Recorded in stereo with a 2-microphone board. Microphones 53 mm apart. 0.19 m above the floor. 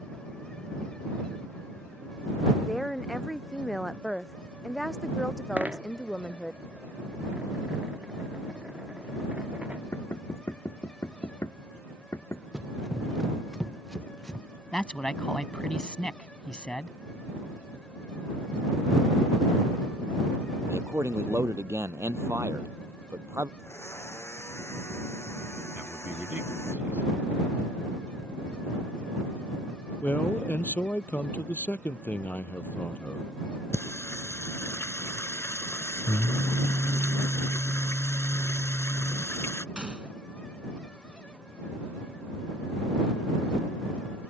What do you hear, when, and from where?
2.7 s a woman speaking: 5° left (ahead or behind)
5.6 s a dropped coin: 25° right (ahead or behind)
9.9 s knocking: 55° left (ahead or behind)
12.5 s running footsteps: 15° right (ahead or behind); by 14.5 s 15° left (ahead or behind)
14.7 s a man speaking: 15° left (ahead or behind)
20.7 s a man speaking: 55° right (ahead or behind)
23.6 s a blender: 55° left (ahead or behind)
25.8 s a man speaking: 35° right (ahead or behind)
30.0 s a man speaking: 30° left (ahead or behind)
33.7 s singing: 55° left (ahead or behind)
39.8 s a gunshot: 20° right (ahead or behind)